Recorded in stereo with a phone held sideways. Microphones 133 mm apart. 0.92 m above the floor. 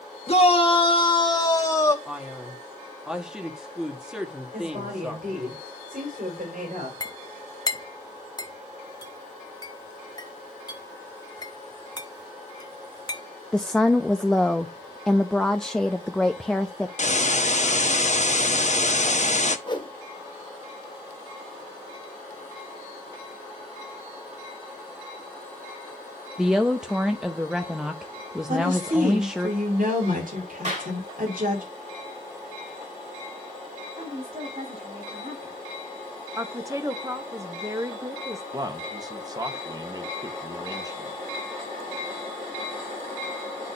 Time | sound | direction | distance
0.3 | a shout | 45° left (ahead or behind) | 1.8 m
2.0 | a man speaking | 5° right (ahead or behind) | 1.5 m
4.5 | a woman speaking | 75° right (ahead or behind) | 4.5 m
7.0 | a clink | 30° left (ahead or behind) | 0.8 m
13.5 | a woman speaking | 5° left (ahead or behind) | 0.5 m
17.0 | a hiss | 55° left (ahead or behind) | 0.9 m
19.7 | a whoosh | 35° left (ahead or behind) | 1.1 m
26.4 | a woman speaking | 5° right (ahead or behind) | 0.6 m
28.5 | a woman speaking | 70° right (ahead or behind) | 3 m
30.6 | a clap | 50° right (ahead or behind) | 6 m
34.0 | a woman speaking | 50° right (ahead or behind) | 7 m
36.4 | a woman speaking | 20° right (ahead or behind) | 0.8 m
38.5 | a man speaking | 25° right (ahead or behind) | 1.0 m